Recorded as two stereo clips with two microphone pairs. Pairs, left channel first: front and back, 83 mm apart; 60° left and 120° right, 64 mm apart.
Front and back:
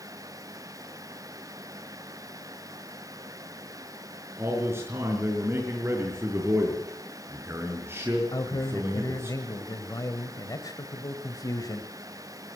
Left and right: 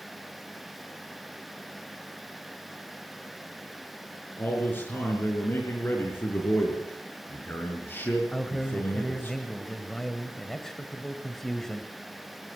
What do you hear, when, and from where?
4.4 s a man speaking: 120° left, 5 m
8.3 s a man speaking: 20° right, 1.7 m